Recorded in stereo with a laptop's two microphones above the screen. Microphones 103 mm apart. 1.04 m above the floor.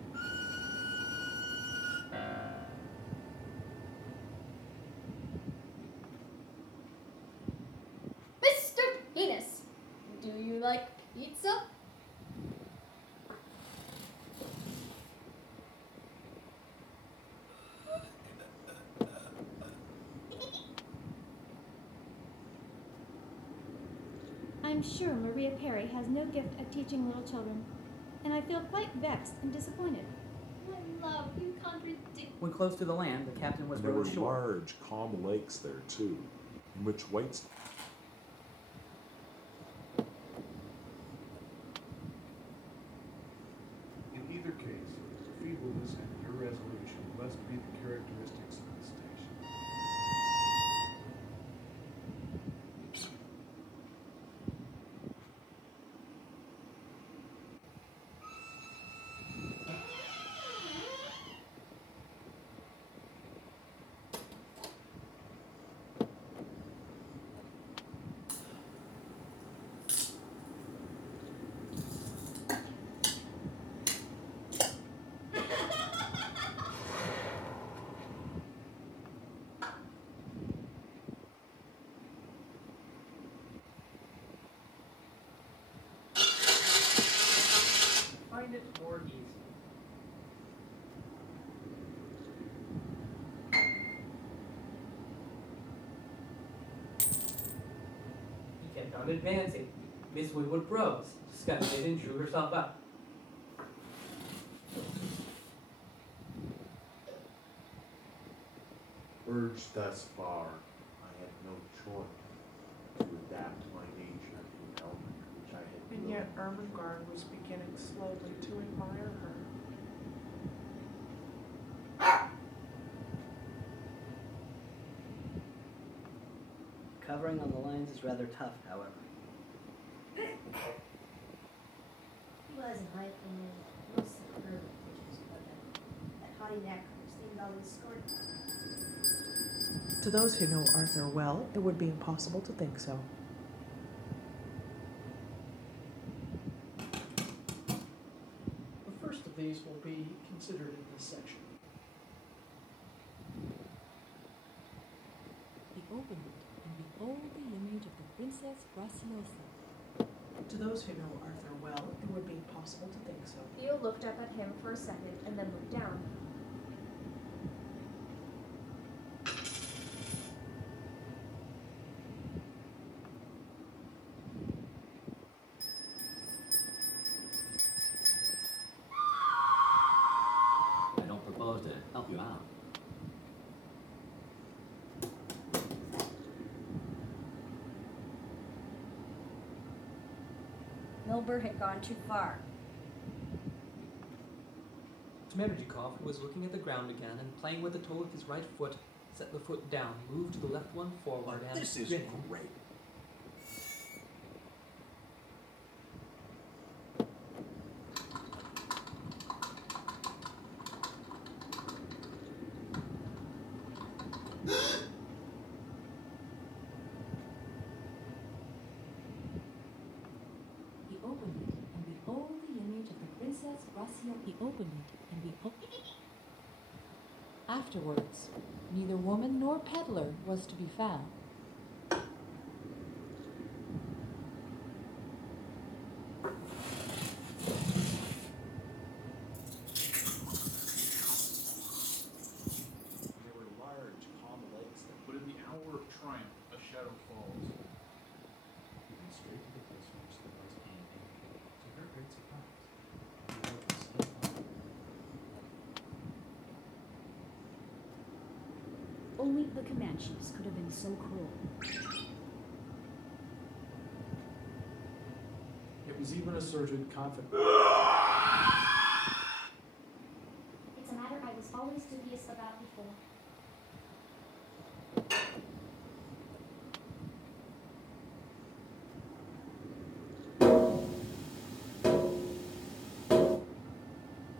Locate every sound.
0.1 s a violin: 30° right (ahead or behind), 1.2 m
2.1 s a piano: 55° right (ahead or behind), 1.9 m
8.4 s a shout: 40° left (ahead or behind), 1.0 m
13.3 s footsteps: 55° left (ahead or behind), 1.9 m; by 15.1 s 50° left (ahead or behind), 2.5 m
17.5 s breathing: 80° right, 0.8 m
20.3 s a giggle: 30° left (ahead or behind), 1.2 m
24.6 s a woman speaking: 65° left (ahead or behind), 0.6 m
30.6 s a woman speaking: 85° left, 1.7 m
32.4 s a man speaking: 30° left (ahead or behind), 1.1 m
33.7 s a man speaking: 30° right (ahead or behind), 0.6 m
37.5 s a pop: 25° right (ahead or behind), 2 m
44.1 s a man speaking: 35° right (ahead or behind), 1.9 m
49.4 s a violin: 45° right (ahead or behind), 3.5 m
52.9 s a guitar: 50° left (ahead or behind), 0.7 m
58.2 s a violin: 10° right (ahead or behind), 1.3 m
59.7 s a squeak: 70° left (ahead or behind), 3 m
64.1 s a squeak: 55° right (ahead or behind), 1.6 m
68.3 s a crack: 10° right (ahead or behind), 1.5 m
72.5 s footsteps: 30° right (ahead or behind), 1.6 m; by 74.7 s 45° right (ahead or behind), 1.5 m
75.3 s laughter: 55° right (ahead or behind), 1.4 m
76.7 s a whoosh: 15° left (ahead or behind), 0.8 m
79.6 s a clap: 20° right (ahead or behind), 4.5 m
86.2 s a blender: 55° right (ahead or behind), 1.4 m
88.1 s a man speaking: 20° right (ahead or behind), 3.5 m
93.5 s a piano: 20° right (ahead or behind), 4.5 m
97.0 s a dropped coin: 60° left (ahead or behind), 0.6 m
98.6 s a man speaking: 25° right (ahead or behind), 5 m
101.6 s a snare drum: 45° right (ahead or behind), 0.9 m
103.5 s footsteps: 30° left (ahead or behind), 4.5 m; by 105.5 s 45° left (ahead or behind), 3 m
107.1 s a cowbell: centre (ahead or behind), 3 m
109.3 s a man speaking: 65° right (ahead or behind), 2 m
115.9 s a woman speaking: 20° left (ahead or behind), 1.2 m
122.0 s a dog barking: 40° right (ahead or behind), 3 m
127.0 s a man speaking: 10° left (ahead or behind), 1.1 m
130.2 s a sneeze: 55° left (ahead or behind), 1.6 m
132.5 s a woman speaking: 5° left (ahead or behind), 4 m
138.1 s a bell: 65° left (ahead or behind), 1.4 m
140.0 s a woman speaking: 25° right (ahead or behind), 0.5 m
146.8 s a zipper: 60° right (ahead or behind), 1.9 m
148.8 s a man speaking: 15° right (ahead or behind), 5 m
155.8 s a woman speaking: 60° right (ahead or behind), 0.6 m
160.5 s a woman speaking: 5° right (ahead or behind), 1.9 m
163.6 s a woman speaking: 35° left (ahead or behind), 1.2 m
169.2 s a dropped coin: 10° right (ahead or behind), 4 m
175.6 s a bell: 25° left (ahead or behind), 3.5 m
178.9 s a scream: 20° right (ahead or behind), 3.5 m
181.0 s a man speaking: 75° left (ahead or behind), 1.4 m
185.0 s a squeak: 20° left (ahead or behind), 0.6 m
191.1 s a woman speaking: 10° left (ahead or behind), 1.2 m
195.3 s a man speaking: 45° left (ahead or behind), 1.1 m
201.3 s a man speaking: 55° right (ahead or behind), 1.2 m
203.4 s a squeak: 35° left (ahead or behind), 1.8 m
207.8 s typing on a keyboard: 50° left (ahead or behind), 0.9 m
214.5 s a gasp: 75° left (ahead or behind), 1.1 m
220.9 s a woman speaking: 15° left (ahead or behind), 4 m
224.3 s a woman speaking: 75° right (ahead or behind), 0.5 m
225.6 s a giggle: 10° left (ahead or behind), 5 m
227.5 s a woman speaking: 50° left (ahead or behind), 0.6 m
231.9 s tapping: 30° right (ahead or behind), 0.8 m
236.2 s footsteps: 55° left (ahead or behind), 3.5 m; by 238.3 s 75° left (ahead or behind), 3.5 m
239.3 s chewing: 25° left (ahead or behind), 5 m
243.2 s a man speaking: 55° right (ahead or behind), 1.4 m
245.1 s a man speaking: 15° right (ahead or behind), 2 m
248.9 s a man speaking: 40° left (ahead or behind), 4.5 m
253.3 s a zipper: 5° right (ahead or behind), 0.5 m
259.2 s a woman speaking: 10° left (ahead or behind), 0.5 m
261.6 s a ringtone: 30° right (ahead or behind), 1.4 m
265.9 s a man speaking: 35° right (ahead or behind), 1.5 m
267.3 s a shout: 25° right (ahead or behind), 0.8 m
270.8 s a woman speaking: 20° left (ahead or behind), 1.1 m
275.1 s dishes clattering: 35° right (ahead or behind), 5 m
280.4 s tapping: 10° left (ahead or behind), 0.9 m